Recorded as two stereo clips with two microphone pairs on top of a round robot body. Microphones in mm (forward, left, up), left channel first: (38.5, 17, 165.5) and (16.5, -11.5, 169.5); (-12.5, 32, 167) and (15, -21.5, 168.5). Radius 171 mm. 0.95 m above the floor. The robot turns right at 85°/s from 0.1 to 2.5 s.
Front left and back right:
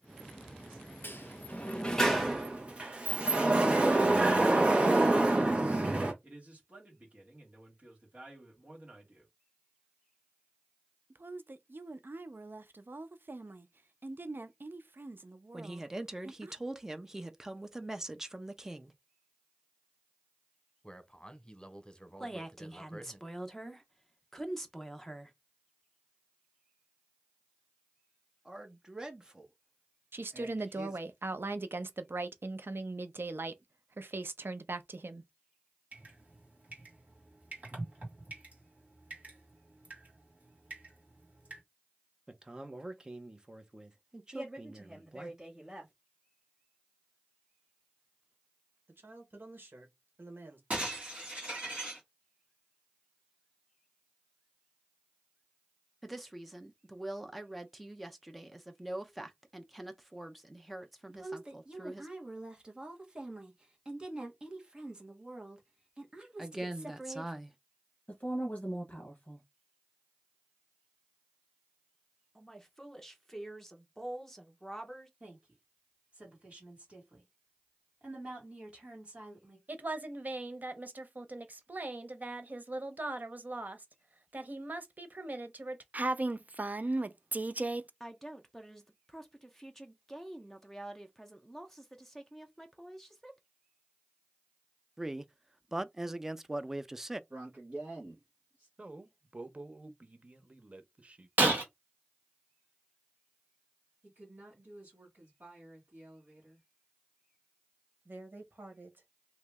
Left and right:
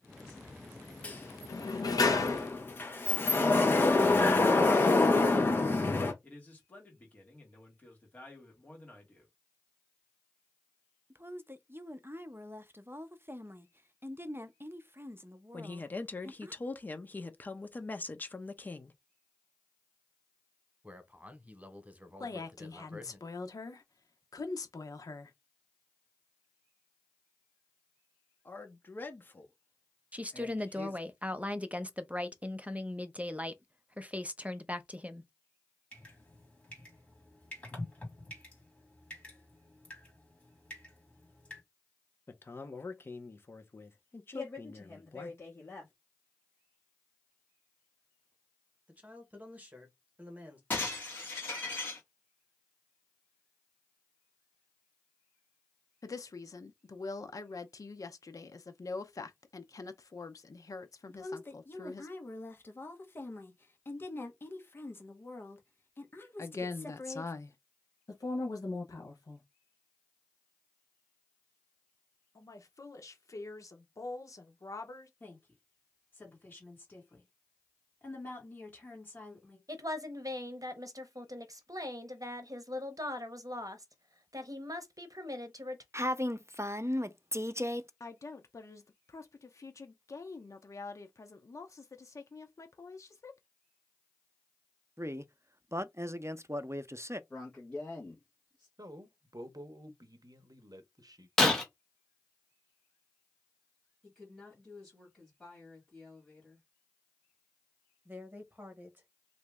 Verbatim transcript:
It is a splendid beginning, and no one feels the value of it more than I do. Suppose that you and I were left of all the family and didn't have any friends in the world. When he had entered, he told him he had come with a message from the king. Whereupon he leveled his revolver at the dead leopard. Play acting hadn't spoiled her. Couldn't spoil her. Are dreadful. She stood and in the doorway, his... outlined against the bright incoming midday light, her face turned back to him. But Tom overcame me forthwith and choked me. He had written to him the very day he left. The child put on the shirt, and the man's... For this reason, the will I read to you yesterday is of no effect, and Kenneth Forbes inherits from his uncle through his... You and I were left of all the family, and didn't have any friends in the world, and I was Again, that sigh. The former was the more powerful. Oh, my foolish fears of bulls and robbers. Thank you, said the fisherman stiffly, and the mountaineer turned silently. It was in vain that Mister Fulton explained that his little daughter was lost, that he must be permitted to return. Having fun with D J? I don't, but it is the prospect of future gain, not the reality of present losses, that has taken me off my poise, she said. Three, but as against what we have just said. Drunk again. So, Bobo obediently led the sheep. He could not do his work as buyer at the elevator. There they parted,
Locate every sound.
1.0 s a sliding door: 50° left, 1.0 m; by 6.1 s 170° left, 1.0 m
6.2 s a man speaking: straight behind, 1.9 m
11.1 s a woman speaking: 115° right, 0.6 m
15.5 s a woman speaking: 155° left, 0.9 m
20.8 s a man speaking: straight ahead, 1.1 m
22.2 s a woman speaking: 130° left, 0.9 m
28.4 s a man speaking: 160° left, 1.1 m
30.1 s a woman speaking: 130° right, 0.5 m
35.9 s dripping: 175° right, 2.5 m
42.3 s a man speaking: 160° left, 1.1 m
44.3 s a woman speaking: 160° left, 1.6 m
48.9 s a man speaking: 125° right, 1.4 m
50.7 s breaking glass: straight behind, 1.9 m
56.0 s a woman speaking: 140° left, 0.7 m
61.1 s a woman speaking: 165° left, 1.3 m
66.4 s a woman speaking: 145° left, 0.9 m
68.1 s a woman speaking: 95° left, 1.0 m
72.3 s a woman speaking: 130° left, 1.1 m
75.2 s a woman speaking: straight behind, 2.5 m
79.7 s a woman speaking: 85° right, 0.8 m
85.9 s a woman speaking: 90° right, 0.6 m
88.0 s a woman speaking: 130° left, 0.7 m
95.0 s a man speaking: 40° right, 0.5 m
97.3 s a man speaking: 175° right, 1.5 m
98.8 s a man speaking: 70° right, 0.7 m
101.4 s breaking glass: 160° right, 0.7 m
104.0 s a woman speaking: 160° right, 2 m
108.0 s a woman speaking: 120° right, 1.4 m